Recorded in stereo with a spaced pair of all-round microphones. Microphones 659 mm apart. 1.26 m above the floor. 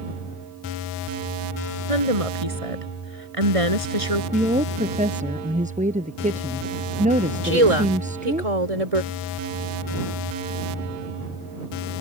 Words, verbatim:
Send him up, he said. And then, as Fisher... The old professor, on his way to the kitchen, noticed that Sheila, it seemed... he called in a burst...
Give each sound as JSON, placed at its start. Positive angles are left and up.
{"t": 1.9, "sound": "a woman speaking", "side_deg": -55}
{"t": 4.3, "sound": "a woman speaking", "side_deg": -10}
{"t": 7.4, "sound": "a woman speaking", "side_deg": -60}